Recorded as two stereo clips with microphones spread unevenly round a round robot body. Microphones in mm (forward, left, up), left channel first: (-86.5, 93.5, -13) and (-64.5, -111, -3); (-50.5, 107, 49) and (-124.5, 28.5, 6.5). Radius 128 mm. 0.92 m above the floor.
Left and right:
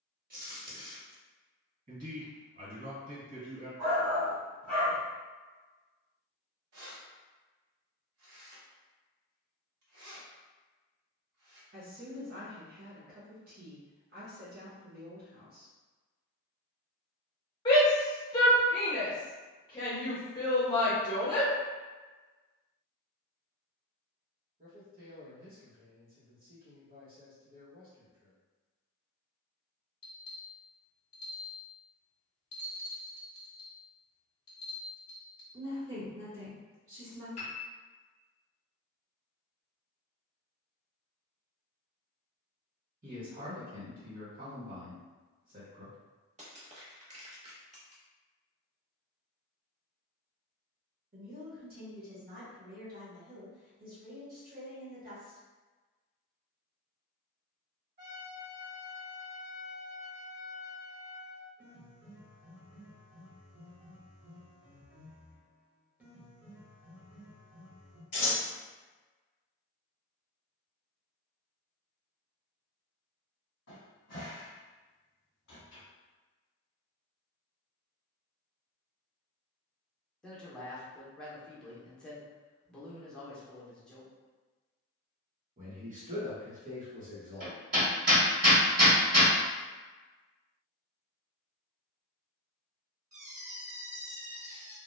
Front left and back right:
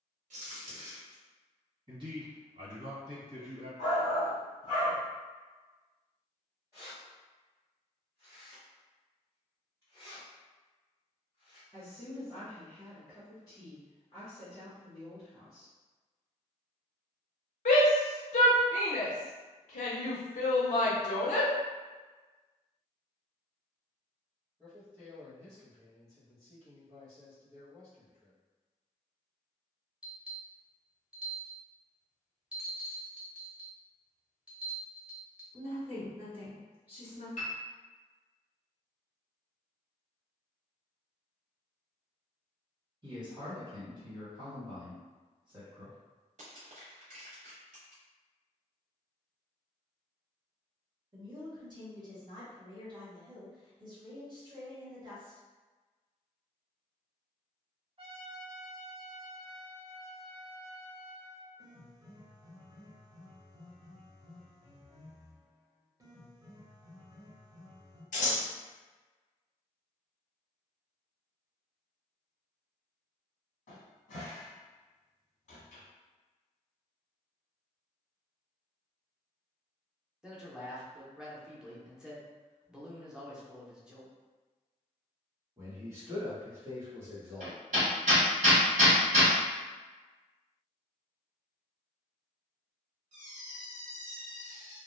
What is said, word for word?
Indeed, I do not think that you ever... As soon as I had had a cup of tea, I set out for the old house. Mister Penis! Can you fill my donut? Griffith Taylor and his companions had been seeking advice as to their western trip. Nothing, nothing. She snuck... He is Harlequin to your Columbine, said Crook. The mule continued his mad career down the hill, his reins trailing in the dust. Senator laughed, but rather feebly, and said, Balloon is always full of his joke. When he stood up, his face was exalted.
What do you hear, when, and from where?
0.3 s a crack: 125° right, 1.2 m
1.9 s a man speaking: 130° right, 1.6 m
3.8 s a shout: straight ahead, 0.9 m
6.7 s keys jangling: 60° right, 1.0 m
11.7 s a woman speaking: 30° right, 0.7 m
17.6 s a shout: 30° left, 0.6 m
24.6 s a man speaking: 65° right, 1.1 m
30.0 s a bell: 155° left, 1.0 m
35.5 s a woman speaking: 75° right, 1.4 m
37.4 s a piano: 30° left, 0.6 m
43.0 s a man speaking: 120° right, 1.4 m
46.4 s crushing: 120° right, 0.9 m
51.1 s a woman speaking: 120° right, 1.4 m
58.0 s a trumpet: 120° right, 1.1 m
61.6 s a piano: 165° right, 1.0 m
68.1 s scissors: 40° left, 0.9 m
73.7 s a cupboard door: 45° left, 0.8 m
80.2 s a man speaking: 175° left, 1.0 m
85.6 s a man speaking: 120° right, 1.1 m
87.4 s hammering: 125° right, 1.3 m
93.1 s a squeak: 125° right, 0.7 m